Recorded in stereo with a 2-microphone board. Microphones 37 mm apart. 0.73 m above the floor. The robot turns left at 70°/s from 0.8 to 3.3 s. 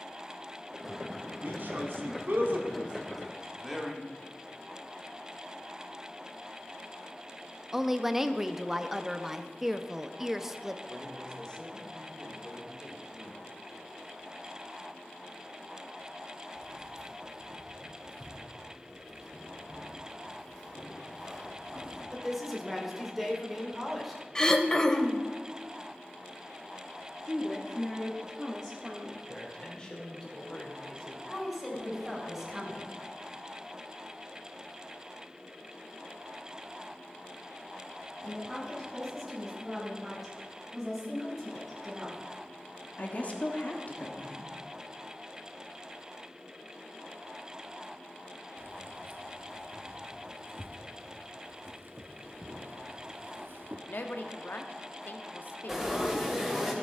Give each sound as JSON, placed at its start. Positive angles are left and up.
{"t": 1.4, "sound": "a man speaking", "side_deg": -40, "distance_m": 1.7}
{"t": 7.7, "sound": "a woman speaking", "side_deg": -10, "distance_m": 0.5}
{"t": 10.9, "sound": "a man speaking", "side_deg": 20, "distance_m": 2.0}
{"t": 16.5, "sound": "keys jangling", "side_deg": -10, "distance_m": 2.5}
{"t": 22.1, "sound": "a man speaking", "side_deg": -5, "distance_m": 2.0}
{"t": 24.4, "sound": "throat clearing", "side_deg": 15, "distance_m": 0.7}
{"t": 27.2, "sound": "a woman speaking", "side_deg": 0, "distance_m": 1.4}
{"t": 29.3, "sound": "a man speaking", "side_deg": 25, "distance_m": 2.0}
{"t": 31.3, "sound": "a woman speaking", "side_deg": 0, "distance_m": 3.5}
{"t": 38.2, "sound": "a woman speaking", "side_deg": -5, "distance_m": 4.5}
{"t": 43.0, "sound": "a woman speaking", "side_deg": 40, "distance_m": 1.5}
{"t": 48.6, "sound": "keys jangling", "side_deg": -70, "distance_m": 0.7}
{"t": 53.9, "sound": "a woman speaking", "side_deg": 65, "distance_m": 0.9}
{"t": 55.7, "sound": "frying", "side_deg": -5, "distance_m": 2.5}